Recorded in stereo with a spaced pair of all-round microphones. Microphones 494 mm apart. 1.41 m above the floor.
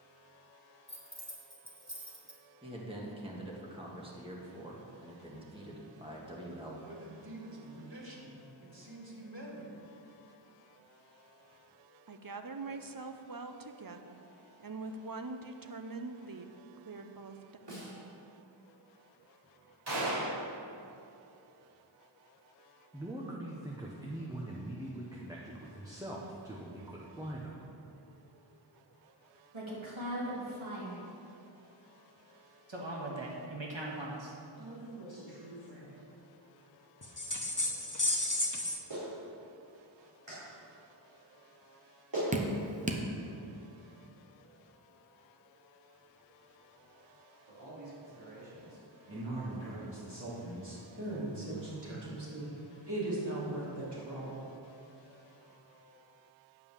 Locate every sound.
0.9 s keys jangling: 20° left (ahead or behind), 1.8 m; by 2.4 s 5° right (ahead or behind), 1.3 m
2.6 s a man speaking: 10° right (ahead or behind), 1.7 m
6.9 s a man speaking: 50° right (ahead or behind), 2 m
12.1 s a woman speaking: 45° right (ahead or behind), 0.6 m
17.7 s a snare drum: 60° right (ahead or behind), 2.5 m
19.9 s a gunshot: 55° right (ahead or behind), 3 m
22.9 s a man speaking: 10° right (ahead or behind), 0.9 m
29.5 s a woman speaking: 85° right, 2.5 m
32.7 s a man speaking: 65° right (ahead or behind), 1.6 m
34.6 s a woman speaking: 50° right (ahead or behind), 1.9 m
37.0 s a bell: 40° left (ahead or behind), 0.9 m
38.9 s a clap: 70° right (ahead or behind), 3.5 m
42.3 s dripping: 15° right (ahead or behind), 0.8 m
47.5 s a man speaking: 70° right (ahead or behind), 4 m
49.1 s a man speaking: 40° right (ahead or behind), 2.5 m
51.0 s a woman speaking: 55° right (ahead or behind), 3 m